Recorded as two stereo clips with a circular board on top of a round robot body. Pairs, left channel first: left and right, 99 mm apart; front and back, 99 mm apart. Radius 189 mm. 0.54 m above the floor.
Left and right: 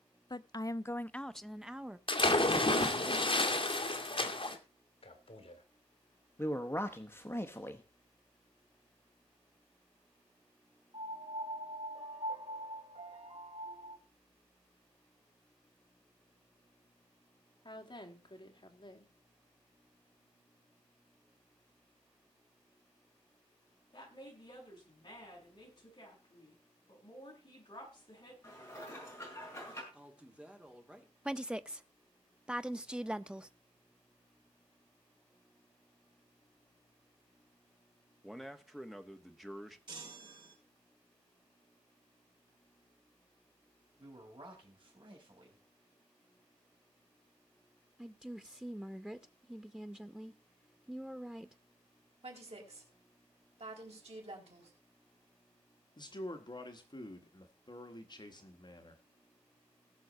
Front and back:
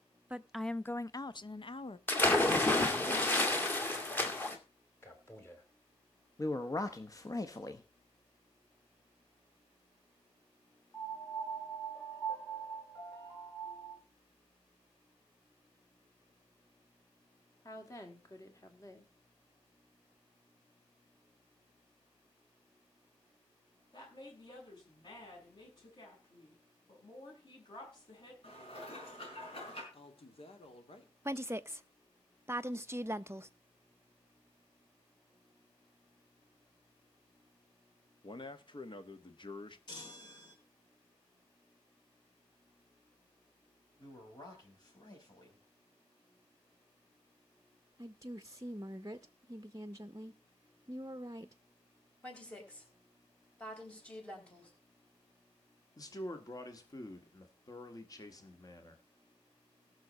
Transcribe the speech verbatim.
But I am going out in an hour. Capullo. We were rocking frightfully. How then could it have lived? That made the others mad, and they took after me. But Mord, he drops the head. I'll do that, all right. Twenty-six. Bad and stewed lentils. One after another, the jurors... We were rocking frightfully. I do see, Margaret, he began gently. You are right. Twenty-six. Bad and stewed lentils. The steward brought his food in a thoroughly chastened manner.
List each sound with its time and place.
0.3 s a woman speaking: 110° left, 0.7 m; by 2.0 s 10° right, 1.0 m
2.1 s a splash: 70° left, 2 m
5.0 s a man speaking: 65° left, 3 m
6.4 s a man speaking: 35° left, 1.2 m
10.9 s a piano: 70° right, 2 m
17.6 s a woman speaking: 55° left, 2.5 m
23.9 s a woman speaking: 45° left, 6 m
28.4 s dishes clattering: 25° left, 5.5 m
29.9 s a woman speaking: 10° right, 2.5 m
31.2 s a woman speaking: 160° right, 0.6 m
38.2 s a man speaking: straight ahead, 1.6 m
39.9 s a chime: 45° right, 6 m
44.0 s a man speaking: 50° right, 4.5 m
48.0 s a woman speaking: 165° right, 0.9 m
52.2 s a woman speaking: 80° right, 4 m
56.0 s a man speaking: 50° left, 1.6 m